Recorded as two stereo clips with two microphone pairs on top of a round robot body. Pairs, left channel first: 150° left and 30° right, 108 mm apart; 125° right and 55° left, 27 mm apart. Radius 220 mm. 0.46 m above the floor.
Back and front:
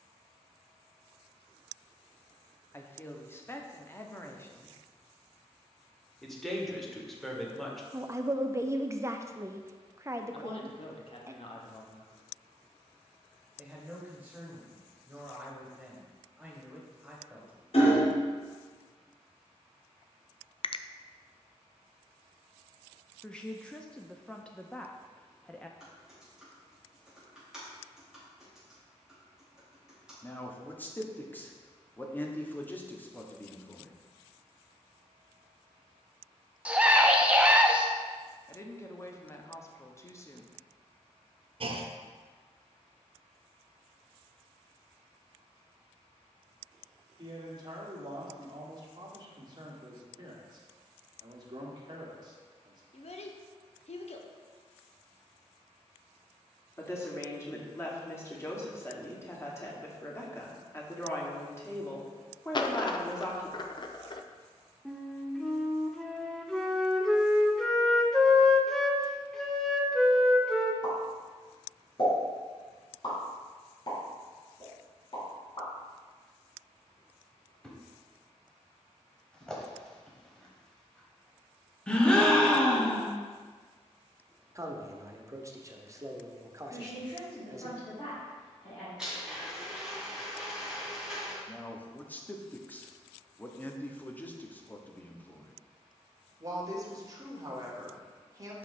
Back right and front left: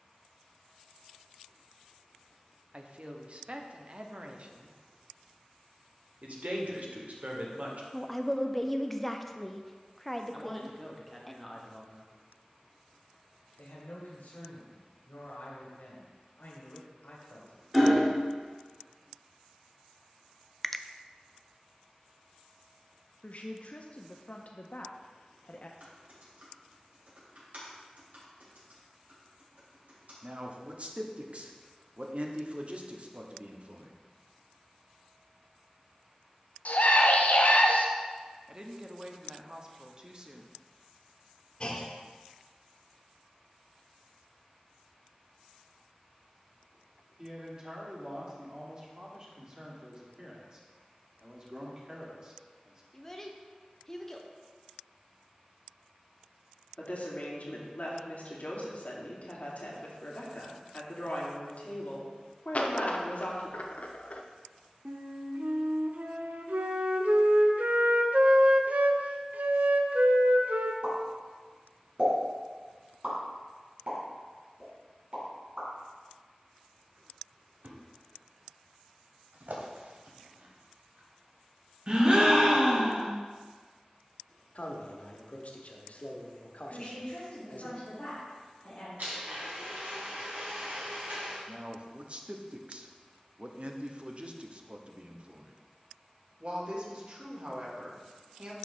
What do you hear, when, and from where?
2.7 s a man speaking: 85° left, 1.2 m
6.2 s a man speaking: 60° left, 1.7 m
7.9 s a woman speaking: 15° right, 0.9 m
10.3 s a man speaking: 135° left, 1.5 m
13.6 s a man speaking: 120° right, 1.7 m
17.7 s hammering: 135° left, 2 m
20.6 s a finger snap: 140° left, 0.6 m
23.2 s a woman speaking: 130° right, 0.8 m
25.8 s typing on a keyboard: 55° left, 4 m
30.2 s a man speaking: 75° left, 1.4 m
36.6 s a scream: 105° right, 1.0 m
38.5 s a woman speaking: 90° left, 1.3 m
41.6 s a clunk: 65° right, 0.6 m
47.2 s a man speaking: 10° left, 2.5 m
52.9 s a child speaking: 160° left, 1.2 m
56.8 s a woman speaking: 150° right, 2 m
62.5 s a dropped coin: 165° right, 0.6 m
64.8 s a flute: 60° left, 0.9 m
70.8 s a pop: 100° left, 3 m
77.6 s a thud: 65° left, 1.5 m
81.9 s a gasp: 70° left, 1.7 m
84.5 s a man speaking: 90° right, 1.2 m
86.7 s a woman speaking: 175° right, 3.5 m
89.0 s a blender: 55° left, 2.5 m
91.5 s a man speaking: 75° left, 1.2 m
96.4 s a woman speaking: 25° left, 2 m